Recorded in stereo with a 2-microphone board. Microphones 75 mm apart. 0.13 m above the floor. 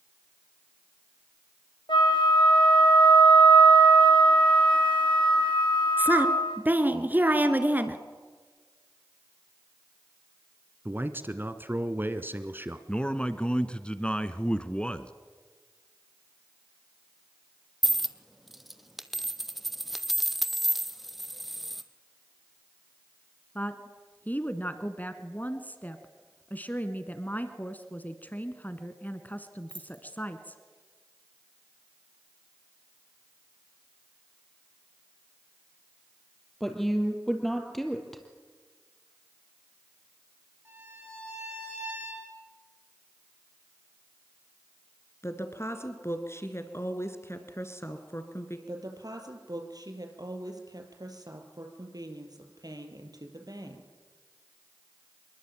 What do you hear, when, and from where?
1.9 s a flute: 85° left, 5.5 m
6.0 s a woman speaking: 25° right (ahead or behind), 1.9 m
10.8 s a man speaking: 25° right (ahead or behind), 1.4 m
12.9 s a man speaking: 15° left (ahead or behind), 1.1 m
17.8 s a dropped coin: centre (ahead or behind), 1.2 m
23.6 s a woman speaking: 20° left (ahead or behind), 1.3 m
29.7 s keys jangling: 80° right, 4 m
36.6 s a woman speaking: 5° left (ahead or behind), 3.5 m
40.6 s a violin: 30° right (ahead or behind), 9 m
45.2 s a woman speaking: 35° left (ahead or behind), 2 m
48.7 s a woman speaking: 55° right (ahead or behind), 4 m